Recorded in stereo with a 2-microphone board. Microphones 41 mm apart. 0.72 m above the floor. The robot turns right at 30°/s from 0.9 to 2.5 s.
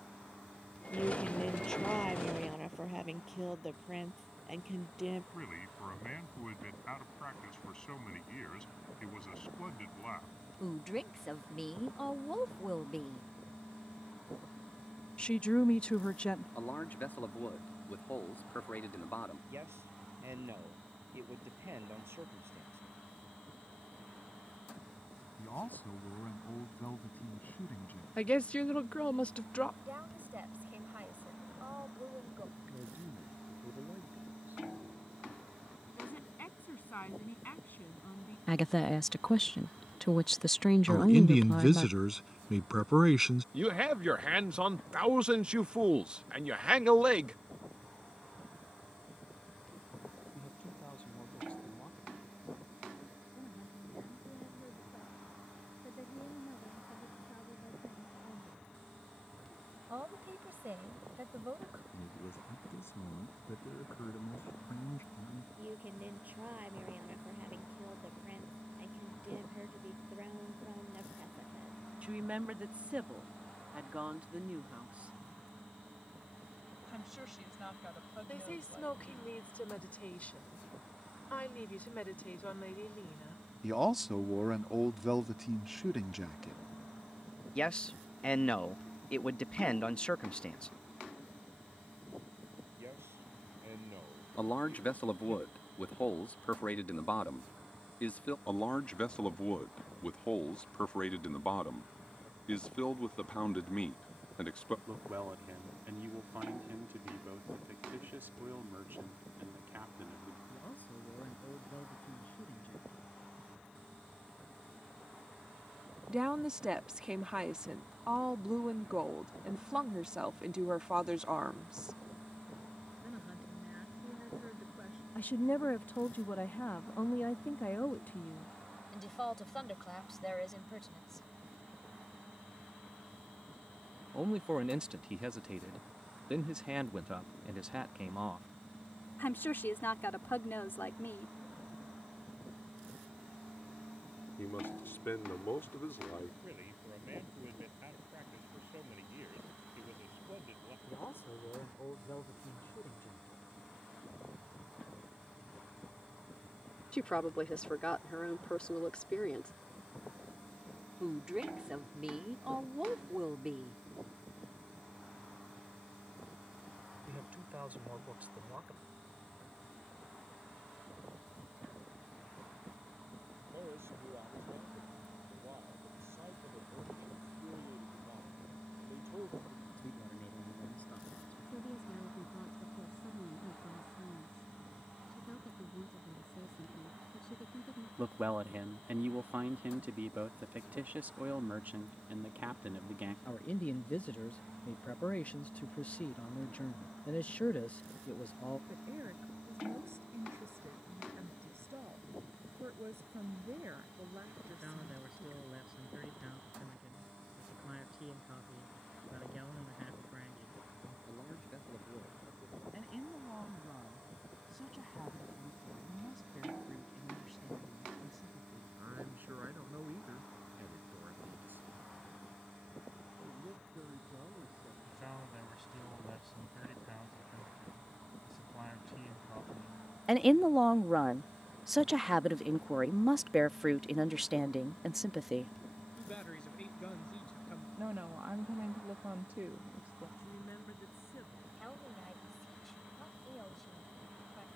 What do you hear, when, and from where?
0.9 s a woman speaking: 140° left; by 5.2 s 170° right
5.3 s a man speaking: 20° left (ahead or behind)
10.6 s a woman speaking: 10° left (ahead or behind)
15.2 s a woman speaking: 25° left (ahead or behind)
16.6 s a man speaking: 50° left (ahead or behind)
19.5 s a man speaking: 80° right
25.4 s a man speaking: 45° left (ahead or behind)
28.2 s a woman speaking: 30° left (ahead or behind)
29.8 s a woman speaking: 50° right (ahead or behind)
32.6 s a man speaking: 50° right (ahead or behind)
36.0 s a woman speaking: 45° left (ahead or behind)
38.5 s a woman speaking: 10° left (ahead or behind)
40.9 s a man speaking: 10° right (ahead or behind)
43.5 s a man speaking: 25° right (ahead or behind)
50.3 s a man speaking: 30° left (ahead or behind)
53.4 s a woman speaking: 40° left (ahead or behind)
59.9 s a woman speaking: 55° right (ahead or behind)
61.9 s a man speaking: 80° left
65.6 s a woman speaking: 45° right (ahead or behind)
72.0 s a woman speaking: 35° right (ahead or behind)
76.9 s a woman speaking: 5° right (ahead or behind)
78.3 s a woman speaking: 40° left (ahead or behind)
83.6 s a man speaking: 5° right (ahead or behind)
87.5 s a man speaking: 25° left (ahead or behind)
92.8 s a man speaking: 85° right
94.4 s a man speaking: 40° left (ahead or behind)
98.5 s a man speaking: 25° left (ahead or behind)
104.9 s a man speaking: 55° right (ahead or behind)
110.5 s a man speaking: 45° left (ahead or behind)
116.1 s a woman speaking: 20° right (ahead or behind)
123.0 s a woman speaking: 20° right (ahead or behind)
125.2 s a woman speaking: 45° left (ahead or behind)
128.9 s a woman speaking: 10° left (ahead or behind)
134.1 s a man speaking: 20° right (ahead or behind)
139.2 s a woman speaking: 60° left (ahead or behind)
144.4 s a man speaking: 65° left (ahead or behind)
146.4 s a man speaking: 70° right (ahead or behind)
150.9 s a man speaking: 65° left (ahead or behind)
156.9 s a woman speaking: 25° left (ahead or behind)
161.0 s a woman speaking: 20° right (ahead or behind)
167.1 s a man speaking: 40° right (ahead or behind)
173.5 s a man speaking: 80° right
179.8 s a man speaking: 35° left (ahead or behind)
181.4 s a woman speaking: 20° left (ahead or behind)
188.0 s a man speaking: 45° right (ahead or behind)
193.2 s a man speaking: 35° left (ahead or behind)
198.7 s a woman speaking: 85° right
204.5 s a man speaking: 15° right (ahead or behind)
211.1 s a man speaking: 20° left (ahead or behind)
212.7 s a woman speaking: centre (ahead or behind)
218.8 s a man speaking: 50° right (ahead or behind)
223.2 s a man speaking: 30° right (ahead or behind)
224.8 s a man speaking: centre (ahead or behind)
230.1 s a woman speaking: 5° right (ahead or behind)
236.0 s a man speaking: 25° left (ahead or behind)
237.8 s a woman speaking: 45° right (ahead or behind)
240.2 s a woman speaking: 75° left (ahead or behind)
241.6 s a woman speaking: 5° left (ahead or behind)